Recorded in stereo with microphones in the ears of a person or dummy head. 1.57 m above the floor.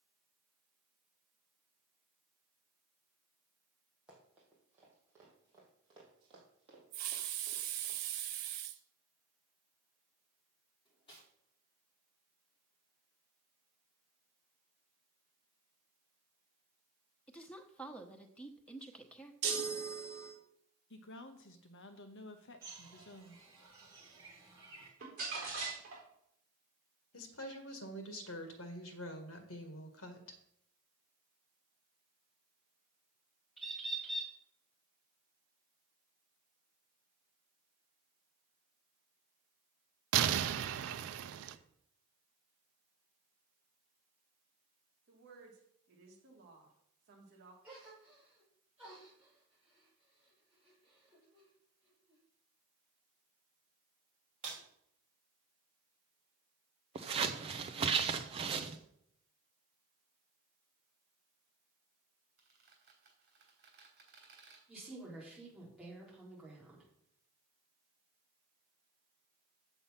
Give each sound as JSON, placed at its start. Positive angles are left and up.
{"t": 4.1, "sound": "running footsteps", "side_deg": -10, "distance_m": 3.5}
{"t": 6.9, "sound": "a hiss", "side_deg": -50, "distance_m": 1.0}
{"t": 10.8, "sound": "cutlery clinking", "side_deg": 25, "distance_m": 2.5}
{"t": 17.3, "sound": "a woman speaking", "side_deg": 5, "distance_m": 0.9}
{"t": 19.4, "sound": "a chime", "side_deg": -55, "distance_m": 1.8}
{"t": 20.9, "sound": "a woman speaking", "side_deg": 65, "distance_m": 0.8}
{"t": 22.6, "sound": "a bird", "side_deg": -15, "distance_m": 1.4}
{"t": 25.0, "sound": "crumpling", "side_deg": -45, "distance_m": 4.0}
{"t": 27.1, "sound": "a woman speaking", "side_deg": 70, "distance_m": 1.6}
{"t": 33.6, "sound": "a bird", "side_deg": -5, "distance_m": 2.5}
{"t": 40.1, "sound": "an explosion", "side_deg": -80, "distance_m": 0.6}
{"t": 45.1, "sound": "a woman speaking", "side_deg": -55, "distance_m": 2.0}
{"t": 47.6, "sound": "a gasp", "side_deg": -5, "distance_m": 6.5}
{"t": 54.4, "sound": "breaking glass", "side_deg": -35, "distance_m": 3.5}
{"t": 57.0, "sound": "scissors", "side_deg": -30, "distance_m": 0.7}
{"t": 62.4, "sound": "a squeak", "side_deg": -55, "distance_m": 3.5}
{"t": 64.7, "sound": "a woman speaking", "side_deg": -5, "distance_m": 4.0}